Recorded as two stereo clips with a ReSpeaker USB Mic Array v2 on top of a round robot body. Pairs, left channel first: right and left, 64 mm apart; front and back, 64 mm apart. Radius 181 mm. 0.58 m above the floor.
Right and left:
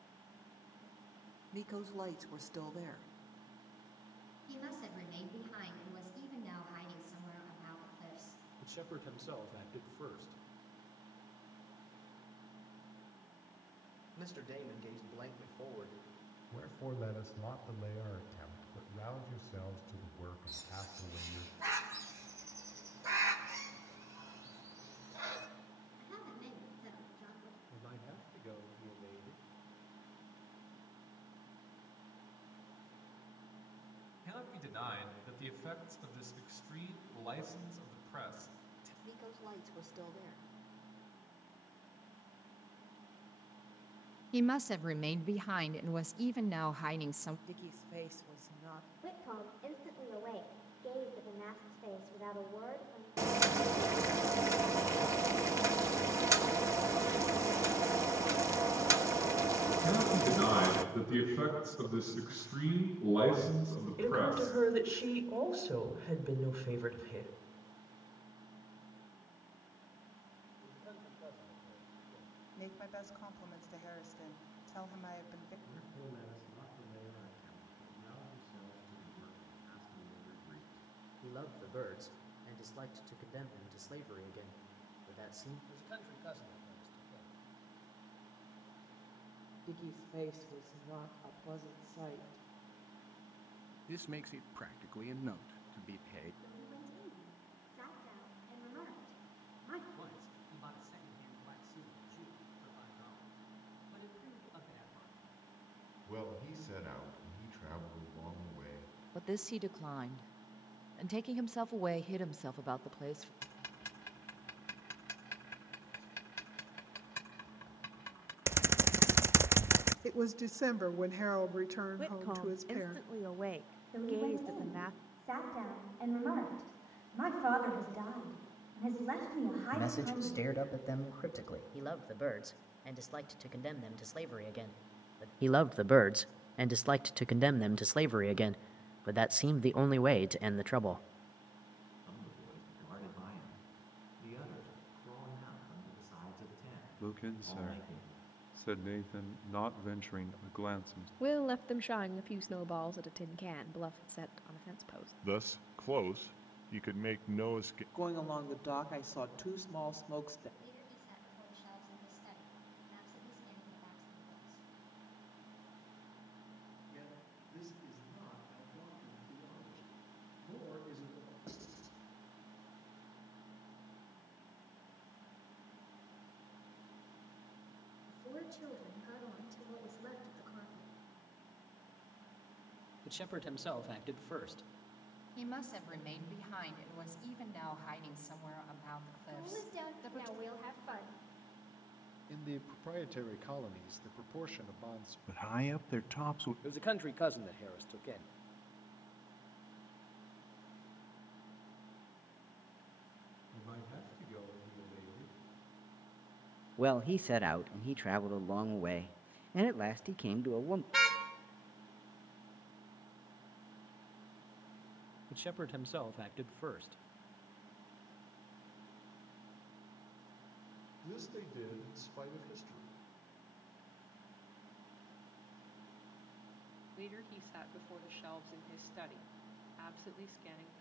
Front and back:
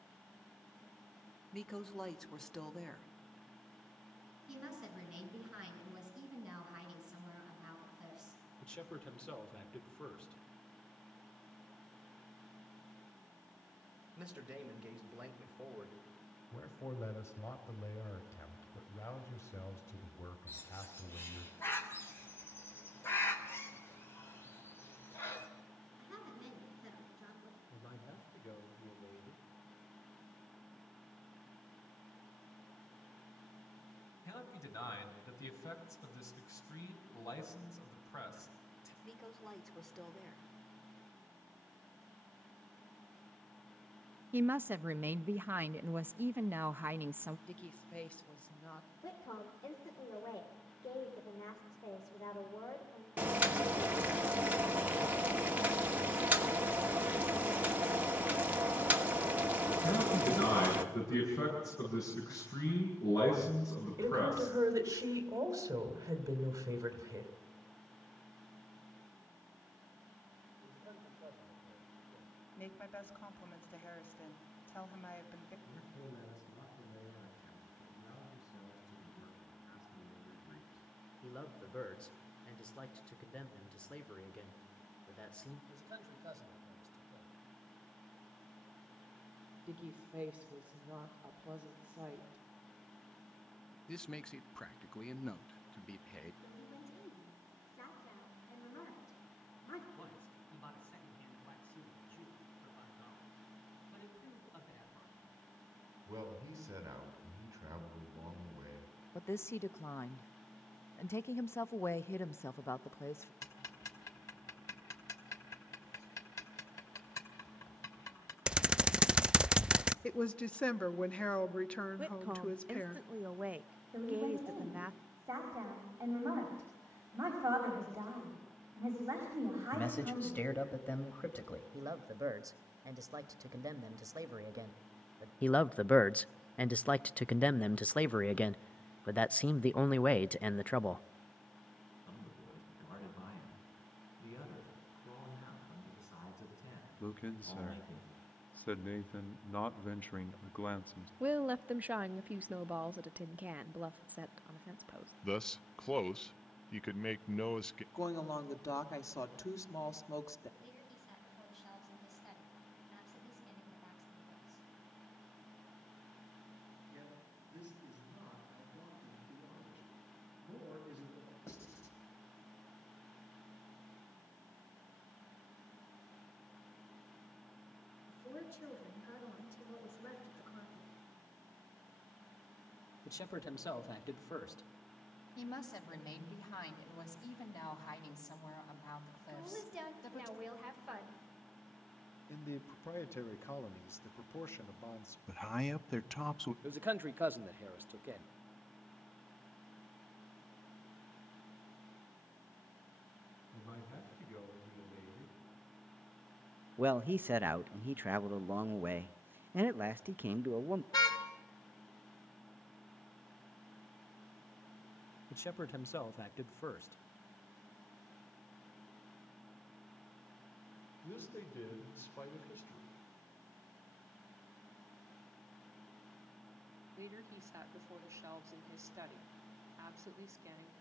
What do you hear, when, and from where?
1.5 s a woman speaking: 80° left, 1.9 m
4.5 s a woman speaking: 100° left, 9.5 m
8.6 s a man speaking: 75° left, 3.5 m
14.2 s a man speaking: 105° left, 3.5 m
16.5 s a man speaking: 45° right, 2.5 m
20.5 s a bird: 50° left, 3.5 m
26.0 s a woman speaking: 95° left, 9 m
27.7 s a man speaking: 35° left, 3 m
34.2 s a man speaking: 35° left, 6.5 m
39.0 s a woman speaking: 85° left, 2 m
44.3 s a woman speaking: straight behind, 0.6 m
47.5 s a woman speaking: 65° left, 1.5 m
49.0 s a woman speaking: 20° left, 3 m
53.2 s boiling: 120° left, 2.5 m
59.8 s a man speaking: 40° left, 9 m
64.0 s a woman speaking: 140° left, 3.5 m
70.6 s a man speaking: 140° left, 4 m
72.6 s a woman speaking: 60° right, 1.8 m
75.7 s a man speaking: 30° left, 9 m
81.2 s a man speaking: 75° left, 2 m
85.7 s a man speaking: 150° left, 3 m
89.7 s a woman speaking: 110° left, 2 m
93.9 s a man speaking: 70° left, 0.9 m
96.4 s a woman speaking: 35° left, 9 m
100.0 s a man speaking: 65° left, 6 m
106.1 s a man speaking: 135° left, 4.5 m
109.2 s a woman speaking: 10° left, 0.9 m
113.4 s ticking: 35° right, 3 m
118.5 s typing on a keyboard: 110° left, 0.6 m
120.0 s a woman speaking: 70° left, 1.3 m
122.0 s a woman speaking: 135° left, 0.7 m
123.9 s a woman speaking: 130° left, 4.5 m
129.7 s a man speaking: 60° right, 1.8 m
131.7 s a man speaking: 175° right, 1.2 m
135.4 s a man speaking: 40° left, 0.6 m
142.1 s a man speaking: 40° left, 7.5 m
147.0 s a man speaking: 45° right, 1.1 m
151.2 s a woman speaking: 140° right, 0.8 m
155.2 s a man speaking: 75° left, 0.6 m
157.9 s a woman speaking: 35° right, 1.4 m
160.6 s a woman speaking: 90° left, 4 m
166.9 s a man speaking: 115° left, 9 m
171.5 s writing: 45° left, 5 m
178.1 s a woman speaking: 55° left, 8.5 m
183.1 s a man speaking: straight ahead, 2 m
185.4 s a woman speaking: 20° right, 3.5 m
189.3 s a woman speaking: 100° left, 4 m
192.3 s a man speaking: 30° left, 1.6 m
195.3 s a man speaking: 80° right, 0.9 m
196.6 s a man speaking: 135° right, 0.8 m
203.5 s a man speaking: 60° left, 6 m
206.8 s a man speaking: 140° left, 0.7 m
210.9 s a car horn: 5° left, 2.5 m
215.3 s a man speaking: 35° left, 0.8 m
221.0 s a man speaking: 55° left, 4 m
227.0 s a woman speaking: 150° left, 1.8 m